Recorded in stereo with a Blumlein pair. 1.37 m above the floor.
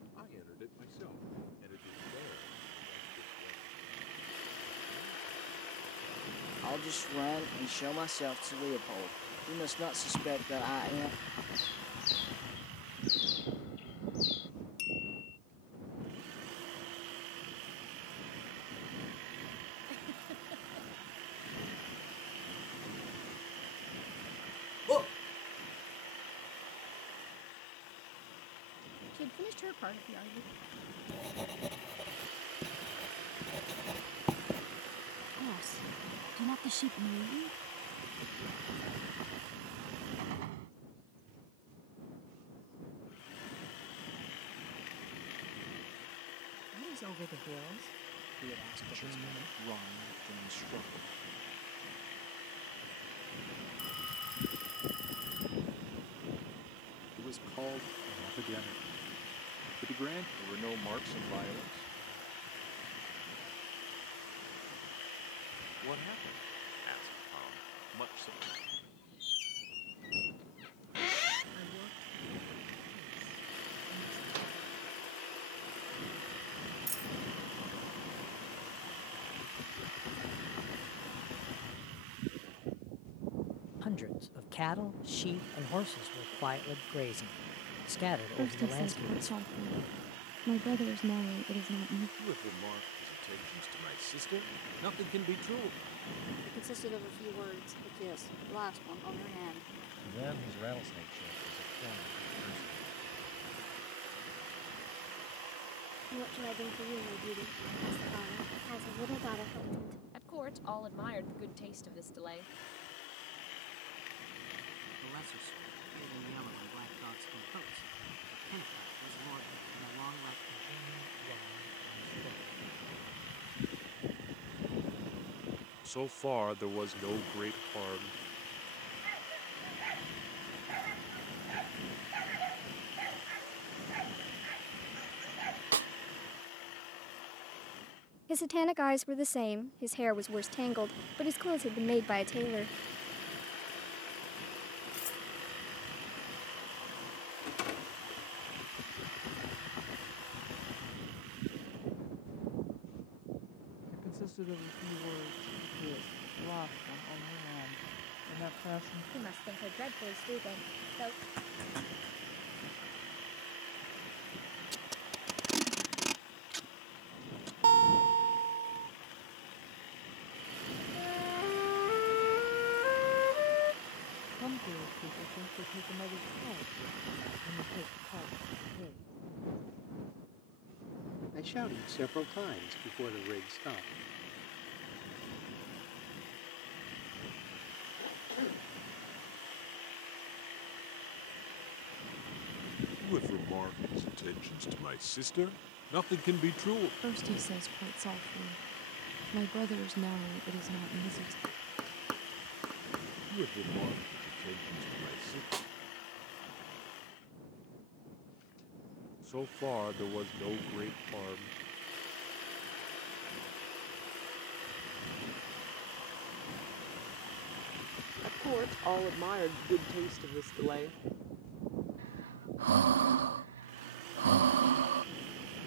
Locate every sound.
0.1 s a man speaking: 40° left; by 7.6 s 65° left
6.6 s a man speaking: 20° left
10.1 s a drawer: 10° right
11.6 s a bird: 50° left
14.8 s a clink: 40° left
19.9 s a giggle: 55° right
24.9 s a shout: 10° left
29.1 s a woman speaking: 55° left
30.5 s writing: straight ahead
35.4 s a woman speaking: 50° right
40.2 s a gunshot: 55° right
46.7 s a man speaking: 5° right
48.8 s a man speaking: 40° right
53.8 s a phone ringing: 10° left
57.2 s a man speaking: 5° right
60.4 s a man speaking: straight ahead
65.8 s a man speaking: 60° left
68.4 s a squeak: 40° left
71.5 s a woman speaking: 50° right
74.3 s a microwave: 55° right
76.9 s a dropped coin: 10° right
83.8 s a man speaking: 35° left
88.4 s a woman speaking: 25° right
92.2 s a man speaking: 55° right
96.5 s a woman speaking: 35° left
100.0 s a man speaking: 25° left
106.1 s a woman speaking: 10° right
110.1 s a woman speaking: 30° left
115.0 s a man speaking: 55° right
120.5 s a man speaking: 50° right
125.8 s a man speaking: straight ahead
129.0 s a dog barking: 40° right
135.7 s a snare drum: 70° right
138.3 s a woman speaking: 5° left
144.9 s cutlery clinking: 50° left
147.4 s a rattle: 40° left
153.9 s a woman speaking: 45° left
159.1 s a woman speaking: 20° right
161.2 s a zipper: 35° right
164.7 s tape being pulled: 10° right
167.6 s a guitar: 65° right
170.9 s a flute: 45° left
174.4 s a woman speaking: 20° left
181.3 s a man speaking: 35° left
188.0 s a cough: 70° left
193.0 s a man speaking: 50° left
197.0 s a woman speaking: 40° right
201.4 s tapping: 25° right
203.3 s a man speaking: 40° right
205.5 s a snare drum: 15° right
209.2 s a man speaking: 10° left
218.2 s a woman speaking: 40° right
222.0 s breathing: 65° right